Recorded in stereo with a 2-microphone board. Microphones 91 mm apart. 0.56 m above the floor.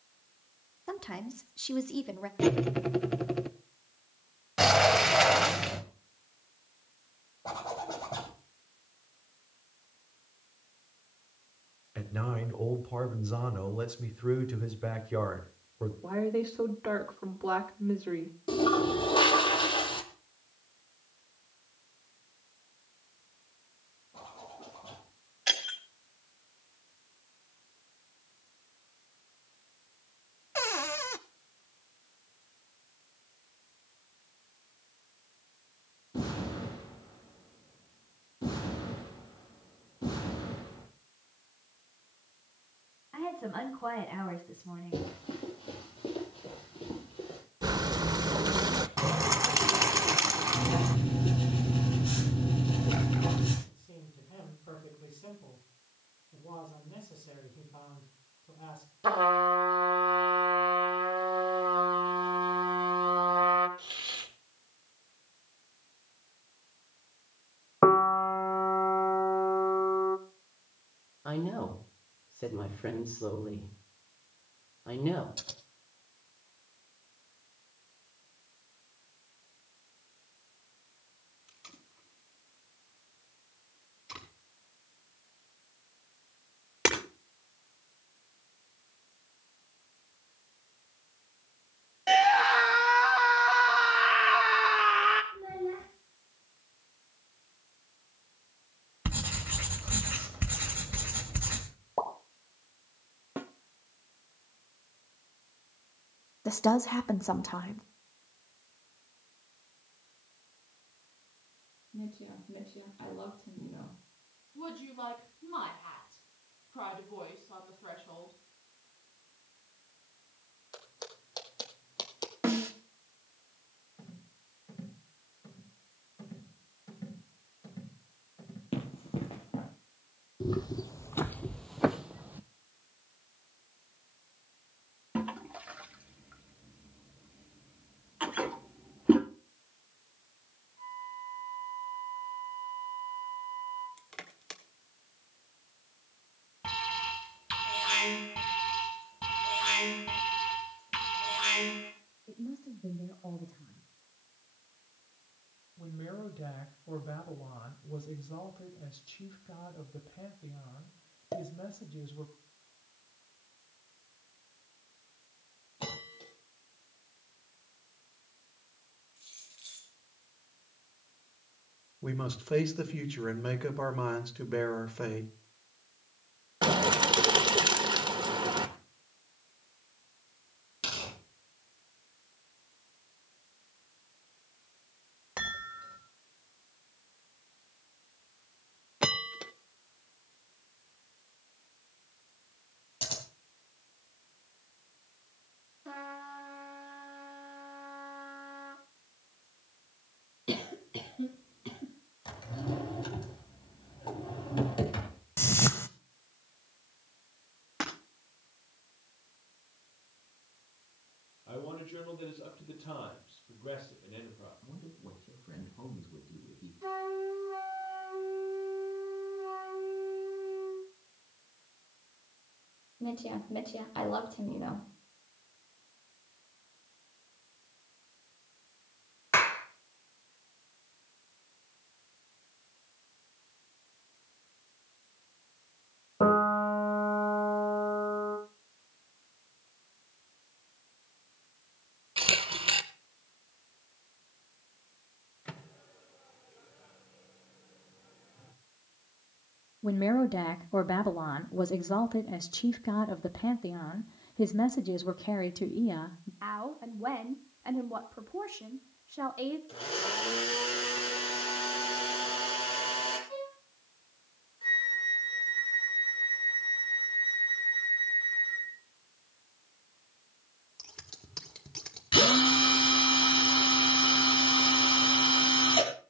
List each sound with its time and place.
0.9 s a woman speaking: 5° left (ahead or behind), 1.2 m
2.4 s cutlery clinking: centre (ahead or behind), 0.6 m
4.6 s a sliding door: 5° right (ahead or behind), 0.9 m
7.5 s a zipper: 40° left (ahead or behind), 3.5 m
11.9 s a man speaking: 10° right (ahead or behind), 2 m
16.0 s a woman speaking: 15° right (ahead or behind), 1.8 m
18.5 s a toilet flushing: 60° left (ahead or behind), 1.2 m
24.1 s a zipper: 80° left, 7 m
25.5 s breaking glass: 5° right (ahead or behind), 2.5 m
30.6 s a cupboard door: 25° left (ahead or behind), 0.5 m
36.1 s an explosion: 45° left (ahead or behind), 9.5 m
43.1 s a woman speaking: 15° left (ahead or behind), 4.5 m
44.9 s running footsteps: 75° left (ahead or behind), 6 m; by 47.4 s 80° left, 8.5 m
47.6 s breathing: 45° right (ahead or behind), 0.6 m
49.0 s a bird: 35° right (ahead or behind), 1.9 m
50.5 s writing: 70° left (ahead or behind), 6.5 m
53.6 s a man speaking: 70° left (ahead or behind), 6.5 m
59.0 s a trumpet: 55° right (ahead or behind), 1.6 m
63.8 s a hiss: 50° right (ahead or behind), 1.1 m
67.8 s a piano: 25° left (ahead or behind), 0.8 m
71.2 s a woman speaking: 15° left (ahead or behind), 1.9 m
75.4 s scissors: 60° right (ahead or behind), 1.3 m
81.5 s tape being pulled: 5° right (ahead or behind), 5.5 m
86.8 s breaking glass: 10° right (ahead or behind), 5.5 m
92.1 s a scream: centre (ahead or behind), 1.1 m
95.3 s a child speaking: 45° right (ahead or behind), 1.9 m
99.0 s writing: 20° right (ahead or behind), 2 m
102.0 s a pop: 20° left (ahead or behind), 2.5 m
103.4 s a snare drum: 20° right (ahead or behind), 0.5 m
106.5 s a woman speaking: 30° left (ahead or behind), 0.8 m
111.9 s a woman speaking: 75° left (ahead or behind), 9 m
114.5 s a woman speaking: 80° left, 6 m
120.7 s footsteps: 45° left (ahead or behind), 2 m
122.4 s a snare drum: 30° right (ahead or behind), 1.4 m
124.0 s a rattle: 40° left (ahead or behind), 3.5 m
128.7 s running footsteps: 80° left, 2.5 m
130.4 s footsteps: 50° left (ahead or behind), 0.8 m; by 132.4 s 20° right (ahead or behind), 0.8 m
135.2 s a toilet flushing: 15° right (ahead or behind), 0.6 m
140.8 s a flute: 80° left, 5.5 m
144.0 s crushing: 5° left (ahead or behind), 1.4 m
146.6 s an alarm: 10° left (ahead or behind), 5 m
152.3 s a woman speaking: 35° left (ahead or behind), 3.5 m
155.8 s a woman speaking: 60° left (ahead or behind), 3 m
161.3 s a pop: 45° left (ahead or behind), 1.5 m
165.8 s a bell: 65° left (ahead or behind), 4.5 m
169.2 s keys jangling: 75° left (ahead or behind), 9.5 m
172.0 s a man speaking: 5° right (ahead or behind), 2.5 m
176.6 s a bird: 50° right (ahead or behind), 0.9 m
180.8 s tearing paper: 85° left, 9 m
185.4 s a chime: 15° right (ahead or behind), 2.5 m
189.0 s a bell: 10° right (ahead or behind), 0.5 m
193.0 s scissors: 75° left (ahead or behind), 3 m
195.8 s a trumpet: 15° right (ahead or behind), 3.5 m
200.5 s a cough: 75° left (ahead or behind), 8 m
202.2 s a drawer: 55° left (ahead or behind), 2.5 m
205.4 s a whoosh: 25° left (ahead or behind), 0.6 m
207.8 s breaking glass: 5° right (ahead or behind), 5 m
211.5 s a man speaking: 80° left, 9 m
214.6 s a man speaking: 35° left (ahead or behind), 7 m
216.8 s a flute: 35° right (ahead or behind), 1.4 m
223.0 s a woman speaking: 60° left (ahead or behind), 3 m
229.3 s a clap: 25° left (ahead or behind), 1.3 m
236.2 s a piano: 80° left, 4.5 m
242.2 s a camera shutter: 70° right (ahead or behind), 0.7 m
245.4 s a microwave: 15° left (ahead or behind), 1.0 m
249.8 s a woman speaking: 40° left (ahead or behind), 0.8 m
256.4 s a woman speaking: 30° right (ahead or behind), 1.2 m
259.7 s a blender: 75° left (ahead or behind), 3.5 m
263.3 s a violin: 85° left, 9.5 m
264.6 s a flute: 60° left (ahead or behind), 6.5 m
270.8 s scissors: 10° left (ahead or behind), 1.7 m
272.1 s a drill: 65° left (ahead or behind), 1.6 m